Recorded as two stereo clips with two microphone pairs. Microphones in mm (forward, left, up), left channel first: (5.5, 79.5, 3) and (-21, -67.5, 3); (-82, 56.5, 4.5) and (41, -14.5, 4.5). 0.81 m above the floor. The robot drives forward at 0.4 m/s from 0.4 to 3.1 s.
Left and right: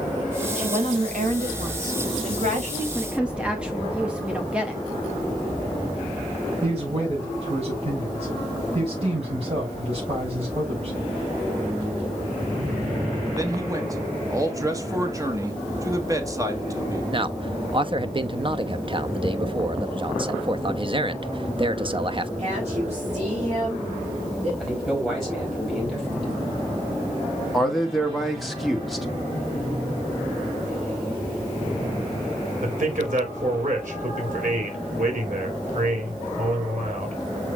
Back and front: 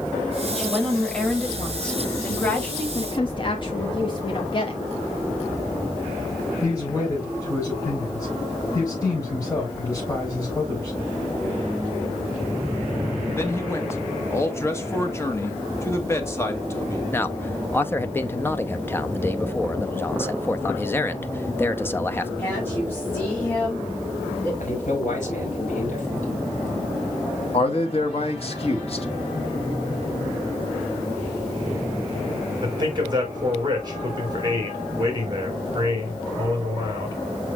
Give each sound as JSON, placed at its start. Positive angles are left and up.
{"t": 0.6, "sound": "a woman speaking", "azimuth_deg": -120, "distance_m": 3.0}
{"t": 3.0, "sound": "a woman speaking", "azimuth_deg": 180, "distance_m": 1.0}
{"t": 6.6, "sound": "a man speaking", "azimuth_deg": -140, "distance_m": 4.0}
{"t": 13.3, "sound": "a man speaking", "azimuth_deg": -155, "distance_m": 1.3}
{"t": 17.1, "sound": "a man speaking", "azimuth_deg": -145, "distance_m": 0.7}
{"t": 22.4, "sound": "a woman speaking", "azimuth_deg": -135, "distance_m": 3.0}
{"t": 24.6, "sound": "a man speaking", "azimuth_deg": 180, "distance_m": 4.0}
{"t": 27.5, "sound": "a man speaking", "azimuth_deg": 170, "distance_m": 1.5}
{"t": 32.6, "sound": "a man speaking", "azimuth_deg": -85, "distance_m": 3.5}